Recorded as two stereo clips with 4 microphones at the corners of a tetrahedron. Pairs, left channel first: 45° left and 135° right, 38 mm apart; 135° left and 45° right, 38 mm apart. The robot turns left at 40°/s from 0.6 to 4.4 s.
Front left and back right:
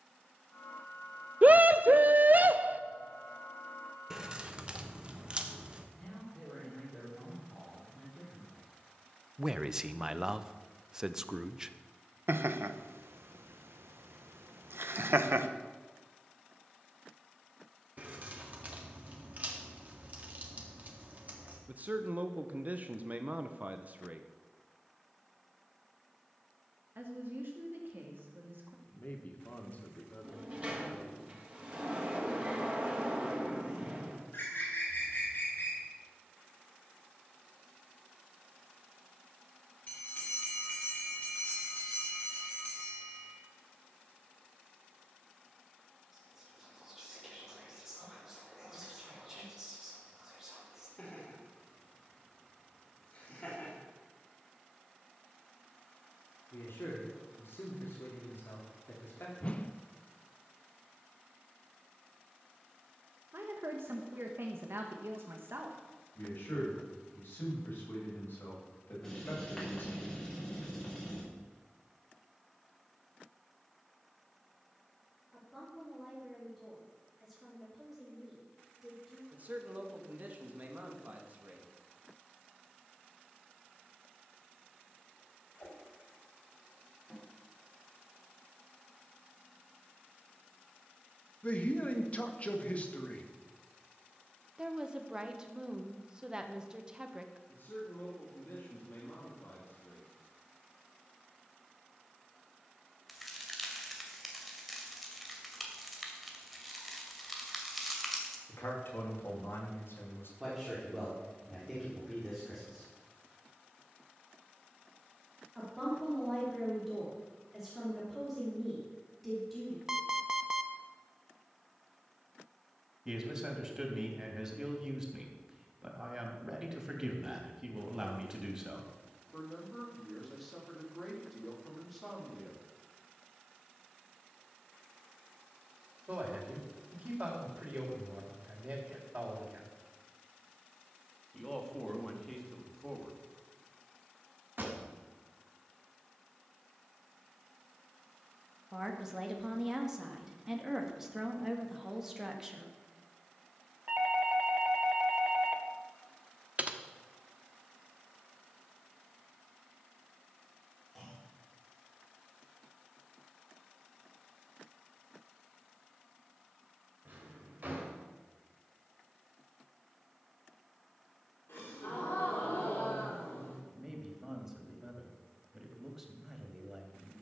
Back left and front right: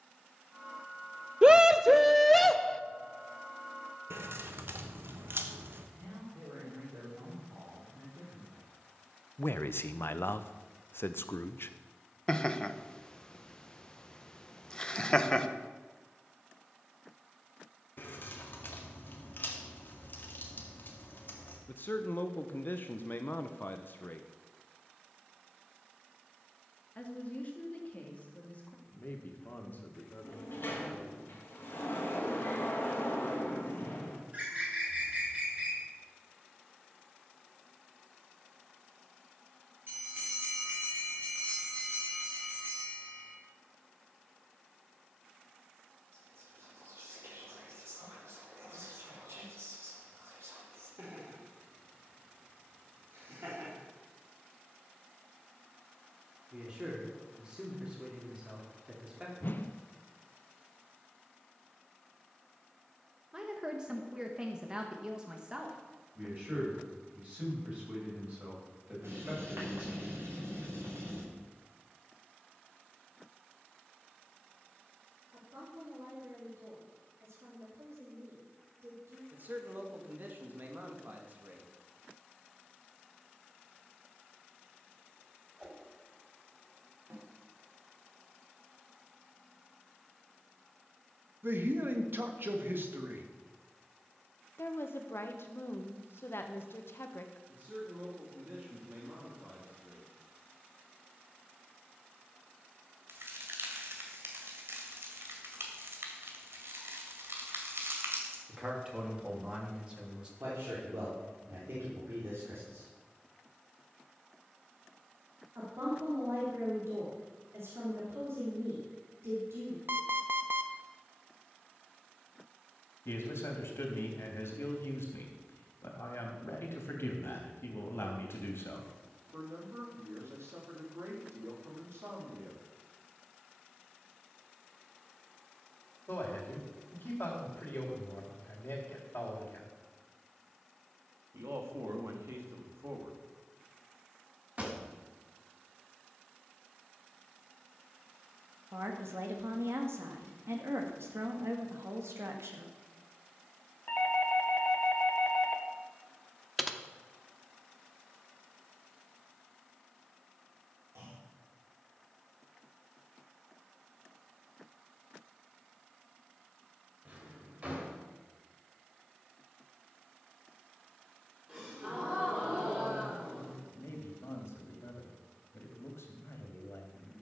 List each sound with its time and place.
1.4 s a scream: 105° right, 0.5 m; by 2.8 s 160° right, 0.5 m
4.1 s keys jangling: 60° right, 1.1 m; by 5.9 s 70° right, 1.1 m
6.0 s a man speaking: 40° right, 5 m
9.4 s a man speaking: 150° left, 0.7 m
12.3 s laughter: 155° right, 1.0 m
18.0 s keys jangling: 175° left, 1.9 m
21.7 s a man speaking: 175° left, 0.8 m
26.9 s a woman speaking: 170° right, 2.5 m
28.9 s a man speaking: 95° left, 1.8 m
30.2 s a sliding door: 170° left, 2.5 m
34.3 s a bird: 15° left, 4 m
39.9 s a bell: 10° right, 6.5 m
46.1 s whispering: 50° right, 4.5 m
51.0 s laughter: 15° right, 3.5 m
56.5 s a man speaking: 25° left, 3 m
59.4 s a whoosh: 105° left, 0.7 m
63.3 s a woman speaking: 115° right, 1.4 m
66.2 s a man speaking: 10° left, 7.5 m
69.0 s writing: 30° right, 5 m
75.3 s a woman speaking: 40° right, 3.5 m
79.3 s a man speaking: 85° right, 2 m
85.6 s a whoosh: 35° left, 5.5 m
87.1 s a snare drum: 40° right, 3 m
91.4 s a man speaking: 10° right, 1.8 m
94.6 s a woman speaking: 155° left, 1.4 m
97.5 s a man speaking: 5° left, 2.5 m
103.1 s a crack: 45° right, 2.5 m
108.5 s a man speaking: 25° left, 3 m
110.4 s a man speaking: 40° right, 4 m
115.5 s a woman speaking: 45° right, 3 m
119.9 s an alarm clock: 60° right, 1.0 m
123.0 s a man speaking: 150° left, 3 m
129.3 s a man speaking: 45° right, 3 m
136.1 s a man speaking: 175° left, 4 m
141.3 s a man speaking: 40° right, 2.5 m
144.6 s a pop: 100° right, 2.5 m
148.7 s a woman speaking: 55° right, 2 m
153.9 s a doorbell: 175° left, 1.6 m
156.6 s typing on a keyboard: 130° right, 1.0 m
160.9 s a clunk: 40° right, 5 m
167.1 s a drawer: 95° right, 3 m
171.5 s a gasp: 20° left, 4.5 m
173.7 s a man speaking: 145° left, 2.5 m